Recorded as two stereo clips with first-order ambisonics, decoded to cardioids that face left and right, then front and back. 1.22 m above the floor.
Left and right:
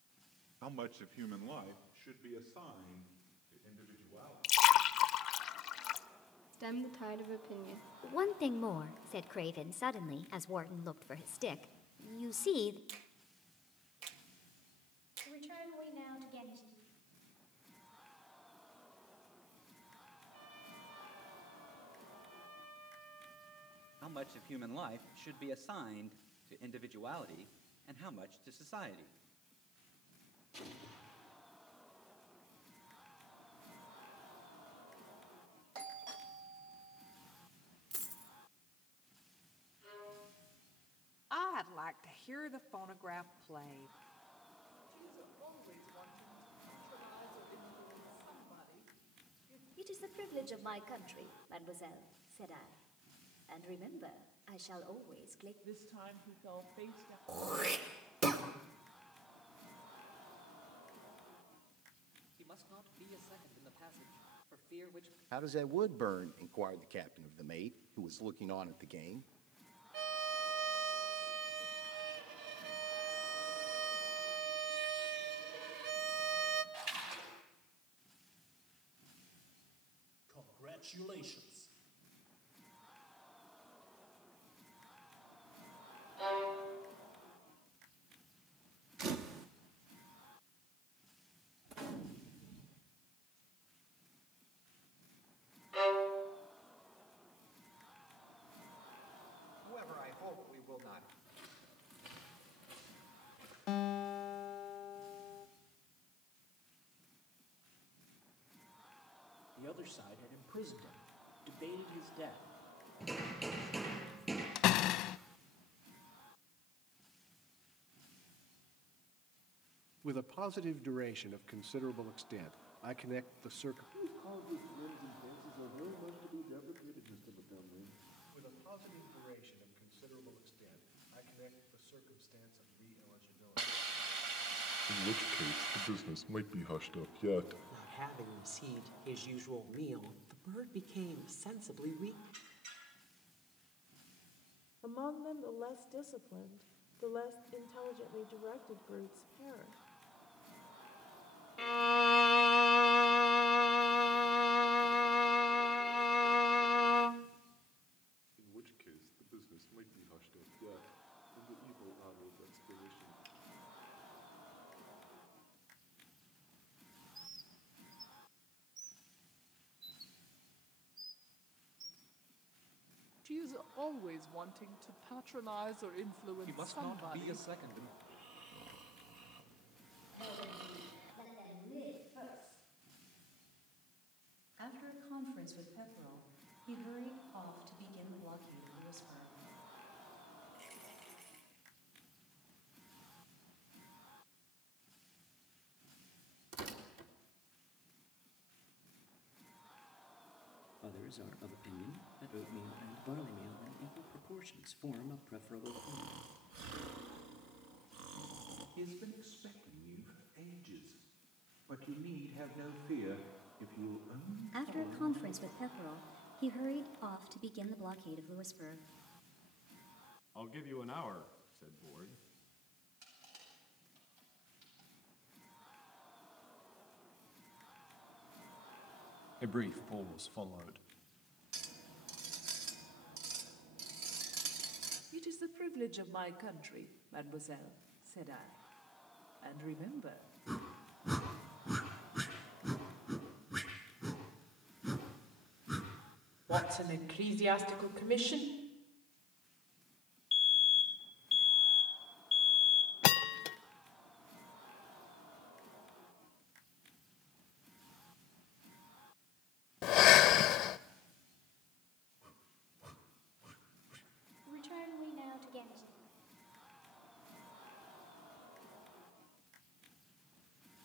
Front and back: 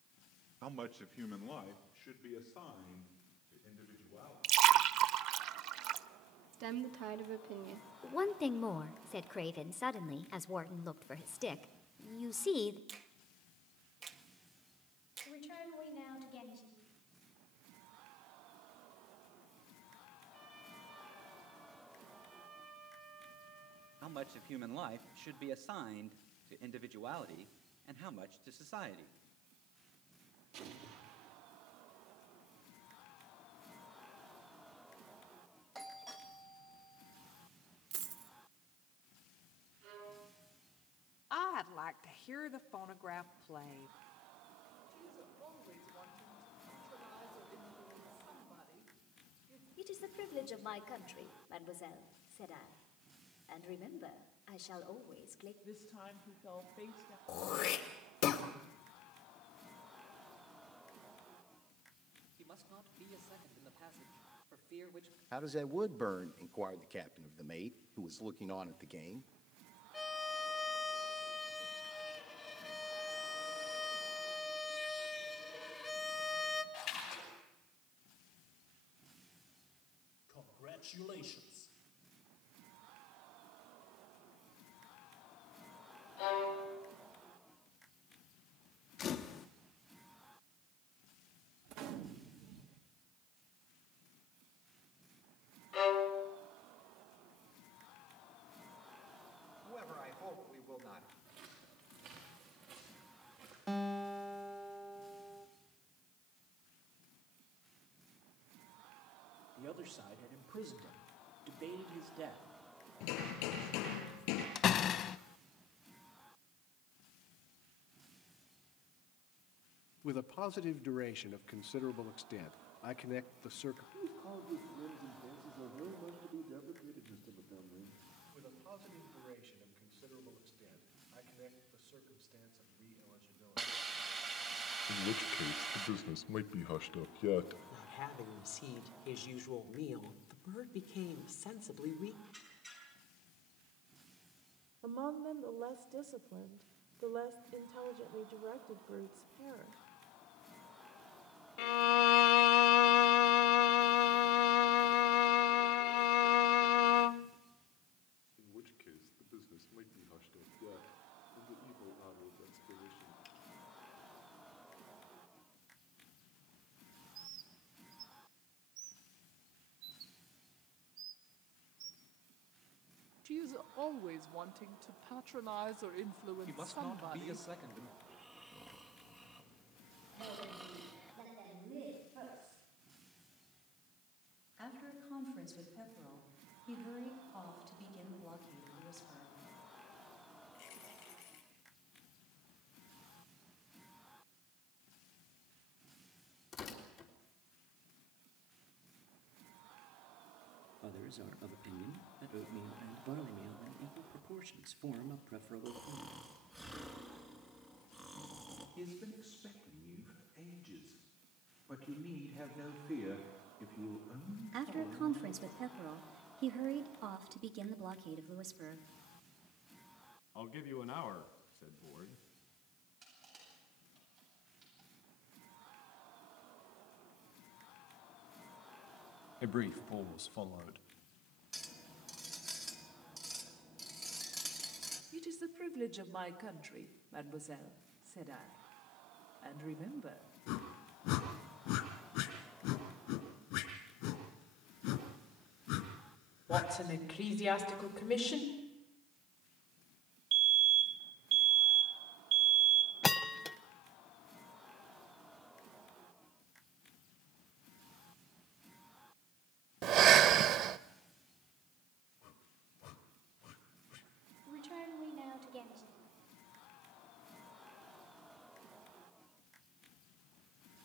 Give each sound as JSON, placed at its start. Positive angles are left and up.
{"t": 0.6, "sound": "a man speaking", "azimuth_deg": -140, "distance_m": 0.7}
{"t": 4.4, "sound": "a splash", "azimuth_deg": 145, "distance_m": 0.6}
{"t": 6.5, "sound": "a woman speaking", "azimuth_deg": -155, "distance_m": 1.5}
{"t": 8.0, "sound": "a woman speaking", "azimuth_deg": 55, "distance_m": 0.6}
{"t": 12.9, "sound": "a finger snap", "azimuth_deg": -115, "distance_m": 0.8}
{"t": 15.2, "sound": "a woman speaking", "azimuth_deg": -60, "distance_m": 7.0}
{"t": 20.3, "sound": "a trumpet", "azimuth_deg": -120, "distance_m": 7.0}
{"t": 24.0, "sound": "a man speaking", "azimuth_deg": -150, "distance_m": 0.8}
{"t": 30.5, "sound": "an explosion", "azimuth_deg": -150, "distance_m": 3.0}
{"t": 35.8, "sound": "a doorbell", "azimuth_deg": -100, "distance_m": 2.5}
{"t": 37.9, "sound": "a dropped coin", "azimuth_deg": -160, "distance_m": 1.4}
{"t": 39.8, "sound": "a violin", "azimuth_deg": -155, "distance_m": 6.5}
{"t": 41.3, "sound": "a woman speaking", "azimuth_deg": 0, "distance_m": 0.5}
{"t": 44.9, "sound": "a woman speaking", "azimuth_deg": -125, "distance_m": 6.0}
{"t": 49.8, "sound": "a woman speaking", "azimuth_deg": -35, "distance_m": 2.5}
{"t": 55.6, "sound": "a woman speaking", "azimuth_deg": -65, "distance_m": 1.2}
{"t": 57.3, "sound": "throat clearing", "azimuth_deg": -35, "distance_m": 2.5}
{"t": 62.4, "sound": "a man speaking", "azimuth_deg": -140, "distance_m": 3.0}
{"t": 65.3, "sound": "a man speaking", "azimuth_deg": -95, "distance_m": 0.5}
{"t": 69.9, "sound": "a violin", "azimuth_deg": -80, "distance_m": 1.0}
{"t": 76.7, "sound": "a splash", "azimuth_deg": -55, "distance_m": 9.5}
{"t": 80.3, "sound": "a man speaking", "azimuth_deg": -20, "distance_m": 2.0}
{"t": 86.2, "sound": "a violin", "azimuth_deg": -25, "distance_m": 6.0}
{"t": 89.0, "sound": "a camera shutter", "azimuth_deg": -50, "distance_m": 0.9}
{"t": 91.7, "sound": "a gunshot", "azimuth_deg": -150, "distance_m": 1.2}
{"t": 95.7, "sound": "a violin", "azimuth_deg": -25, "distance_m": 1.2}
{"t": 99.6, "sound": "a man speaking", "azimuth_deg": -100, "distance_m": 4.5}
{"t": 101.2, "sound": "footsteps", "azimuth_deg": -145, "distance_m": 7.0}
{"t": 103.7, "sound": "a guitar", "azimuth_deg": 95, "distance_m": 0.8}
{"t": 109.6, "sound": "a man speaking", "azimuth_deg": -140, "distance_m": 3.0}
{"t": 113.0, "sound": "hammering", "azimuth_deg": -10, "distance_m": 7.0}
{"t": 114.5, "sound": "a door slam", "azimuth_deg": 50, "distance_m": 0.6}
{"t": 120.0, "sound": "a man speaking", "azimuth_deg": -30, "distance_m": 0.6}
{"t": 123.9, "sound": "a man speaking", "azimuth_deg": -135, "distance_m": 3.0}
{"t": 128.3, "sound": "a man speaking", "azimuth_deg": -130, "distance_m": 4.5}
{"t": 133.6, "sound": "a hiss", "azimuth_deg": -115, "distance_m": 2.5}
{"t": 134.9, "sound": "a man speaking", "azimuth_deg": 0, "distance_m": 1.0}
{"t": 137.7, "sound": "a woman speaking", "azimuth_deg": -30, "distance_m": 1.7}
{"t": 142.2, "sound": "a squeak", "azimuth_deg": -95, "distance_m": 5.0}
{"t": 144.8, "sound": "a woman speaking", "azimuth_deg": 155, "distance_m": 0.8}
{"t": 151.6, "sound": "a violin", "azimuth_deg": 0, "distance_m": 0.6}
{"t": 158.4, "sound": "a man speaking", "azimuth_deg": -35, "distance_m": 1.8}
{"t": 163.2, "sound": "a finger snap", "azimuth_deg": -70, "distance_m": 4.0}
{"t": 167.2, "sound": "a bird", "azimuth_deg": -150, "distance_m": 1.0}
{"t": 173.2, "sound": "a woman speaking", "azimuth_deg": -160, "distance_m": 0.5}
{"t": 176.5, "sound": "a man speaking", "azimuth_deg": -95, "distance_m": 1.5}
{"t": 178.0, "sound": "snoring", "azimuth_deg": -100, "distance_m": 1.8}
{"t": 180.1, "sound": "a woman speaking", "azimuth_deg": -150, "distance_m": 9.5}
{"t": 184.6, "sound": "a woman speaking", "azimuth_deg": -95, "distance_m": 7.5}
{"t": 190.5, "sound": "keys jangling", "azimuth_deg": -25, "distance_m": 8.0}
{"t": 196.5, "sound": "tearing paper", "azimuth_deg": -70, "distance_m": 3.5}
{"t": 200.8, "sound": "a man speaking", "azimuth_deg": 160, "distance_m": 2.5}
{"t": 205.7, "sound": "snoring", "azimuth_deg": -100, "distance_m": 2.5}
{"t": 208.8, "sound": "a man speaking", "azimuth_deg": -95, "distance_m": 3.0}
{"t": 214.5, "sound": "a woman speaking", "azimuth_deg": -145, "distance_m": 2.0}
{"t": 220.3, "sound": "a man speaking", "azimuth_deg": 10, "distance_m": 1.2}
{"t": 223.0, "sound": "crushing", "azimuth_deg": -120, "distance_m": 9.5}
{"t": 229.4, "sound": "a man speaking", "azimuth_deg": 0, "distance_m": 1.0}
{"t": 231.5, "sound": "a clink", "azimuth_deg": -95, "distance_m": 2.0}
{"t": 235.1, "sound": "a woman speaking", "azimuth_deg": -110, "distance_m": 1.7}
{"t": 240.5, "sound": "a whoosh", "azimuth_deg": -10, "distance_m": 3.5}
{"t": 246.5, "sound": "a woman speaking", "azimuth_deg": -75, "distance_m": 4.5}
{"t": 250.3, "sound": "a fire alarm", "azimuth_deg": 175, "distance_m": 1.7}
{"t": 253.0, "sound": "a bell", "azimuth_deg": 80, "distance_m": 0.5}
{"t": 259.8, "sound": "breathing", "azimuth_deg": 135, "distance_m": 0.6}
{"t": 262.2, "sound": "a whoosh", "azimuth_deg": -20, "distance_m": 2.5}
{"t": 264.5, "sound": "a woman speaking", "azimuth_deg": -120, "distance_m": 4.0}